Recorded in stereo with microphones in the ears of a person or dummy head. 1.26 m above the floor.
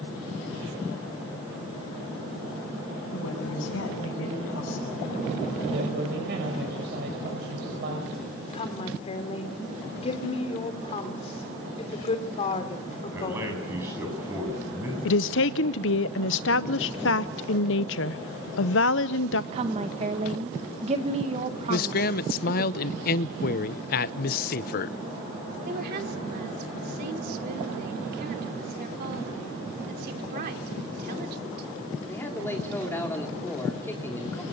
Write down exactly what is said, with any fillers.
It is taken to be an established fact in nature, a valid induction. Come, my fair lady, give me your promise. Miss Graham had smiled in inquiry at Miss Seyffert. They were handsome lads with the same smooth-made characters their father, and seemed bright and intelligent. They had the lay toad out on the floor, kicking and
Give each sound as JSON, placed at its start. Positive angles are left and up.
{"t": 3.1, "sound": "a woman speaking", "side_deg": 85, "distance_m": 5.5}
{"t": 5.7, "sound": "a man speaking", "side_deg": -65, "distance_m": 5.0}
{"t": 8.5, "sound": "a woman speaking", "side_deg": 30, "distance_m": 3.0}
{"t": 13.1, "sound": "a man speaking", "side_deg": -10, "distance_m": 8.0}
{"t": 15.1, "sound": "a woman speaking", "side_deg": 75, "distance_m": 0.6}
{"t": 19.5, "sound": "a woman speaking", "side_deg": -30, "distance_m": 1.7}
{"t": 21.7, "sound": "a man speaking", "side_deg": 55, "distance_m": 0.8}
{"t": 25.6, "sound": "a woman speaking", "side_deg": -55, "distance_m": 3.0}
{"t": 32.1, "sound": "a man speaking", "side_deg": 15, "distance_m": 2.5}